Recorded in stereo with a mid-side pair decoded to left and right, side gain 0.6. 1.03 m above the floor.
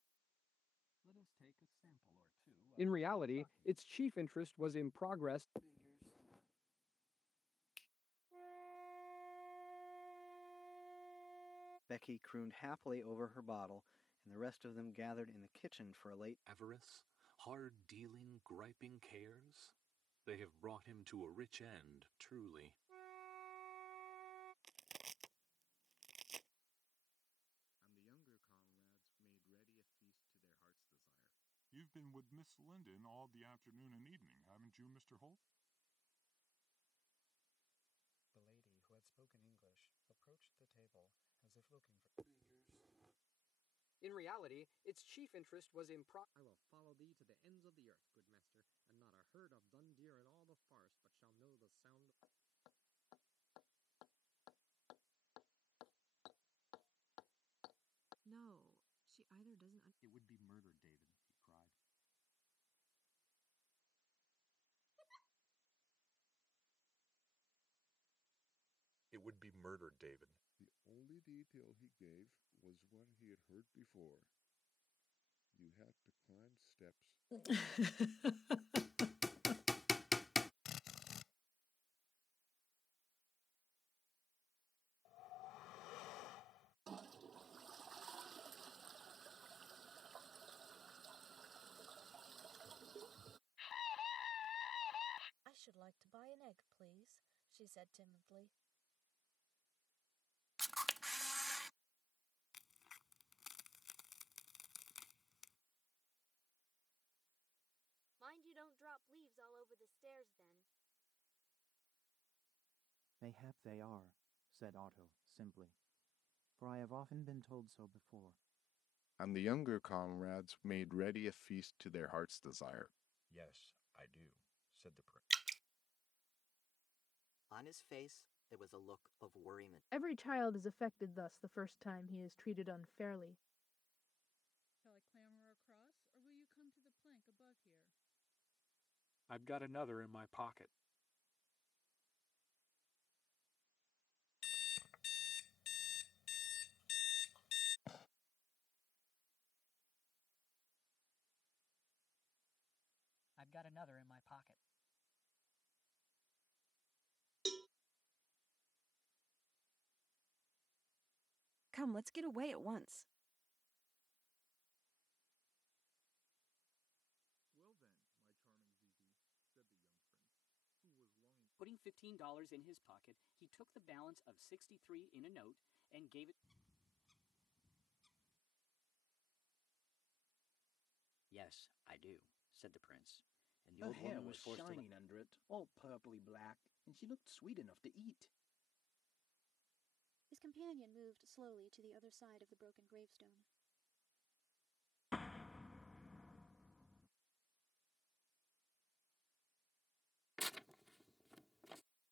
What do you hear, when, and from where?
1.0 s a man speaking: 35° left; by 3.8 s 40° left
2.8 s a man speaking: 30° left
5.5 s a finger snap: 15° left
8.3 s a flute: 10° right
11.9 s a man speaking: 25° left
16.5 s a man speaking: 45° right
22.9 s a flute: 55° right
24.6 s crushing: 30° right
27.8 s a man speaking: 60° left
31.7 s a man speaking: 20° right
38.3 s a man speaking: 40° left
42.2 s a finger snap: 15° right
44.0 s a man speaking: 55° left
46.4 s a man speaking: 60° right
52.2 s hammering: 70° left
58.2 s a woman speaking: 30° right
60.0 s a man speaking: 55° left
65.0 s a giggle: straight ahead
69.1 s a man speaking: 15° right
70.6 s a man speaking: 50° left
77.3 s a giggle: 30° left
78.8 s hammering: 15° left
80.7 s a drill: 45° left
85.0 s a whoosh: 65° left
86.9 s a toilet flushing: 35° right
93.6 s a scream: 45° left
95.5 s a woman speaking: 65° right
100.6 s a camera shutter: straight ahead
102.5 s a crack: 35° left
108.2 s a woman speaking: 20° right
113.2 s a man speaking: 55° right
119.2 s a man speaking: 60° left
123.3 s a man speaking: 5° left
125.3 s dripping: 20° right
127.5 s a man speaking: 55° left
129.9 s a woman speaking: 25° left
134.8 s a woman speaking: 30° left
139.3 s a man speaking: 15° left
144.4 s an alarm clock: 60° left
147.9 s a gunshot: 40° left
153.4 s a man speaking: 30° left
157.4 s a cowbell: 15° right
161.7 s a woman speaking: 15° right
167.5 s a man speaking: 40° right
171.6 s a man speaking: 70° left
176.4 s a bird: 10° left
181.3 s a man speaking: 65° left
183.8 s a man speaking: 50° left
190.3 s a woman speaking: 50° right
195.1 s an explosion: 15° left
200.4 s tearing paper: 5° left